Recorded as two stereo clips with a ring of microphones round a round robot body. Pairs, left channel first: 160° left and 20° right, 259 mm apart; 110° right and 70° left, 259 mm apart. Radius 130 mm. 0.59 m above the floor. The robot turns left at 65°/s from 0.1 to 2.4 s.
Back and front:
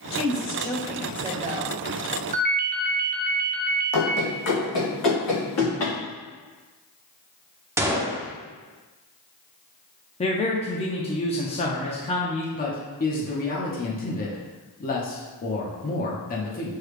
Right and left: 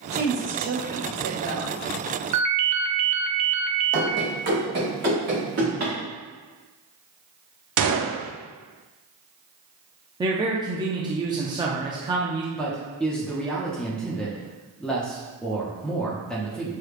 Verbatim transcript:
Jesus' children, said Belle. They are very convenient to use in summer as common use, but is the reality intended less or more than the figure?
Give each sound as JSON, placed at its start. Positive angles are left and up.
{"t": 0.1, "sound": "a woman speaking", "azimuth_deg": 130, "distance_m": 1.6}
{"t": 2.3, "sound": "a ringtone", "azimuth_deg": 40, "distance_m": 0.7}
{"t": 3.9, "sound": "running footsteps", "azimuth_deg": 130, "distance_m": 1.9}
{"t": 7.8, "sound": "a gunshot", "azimuth_deg": 55, "distance_m": 0.7}
{"t": 10.2, "sound": "a man speaking", "azimuth_deg": 120, "distance_m": 0.6}
{"t": 12.6, "sound": "a man speaking", "azimuth_deg": 165, "distance_m": 0.8}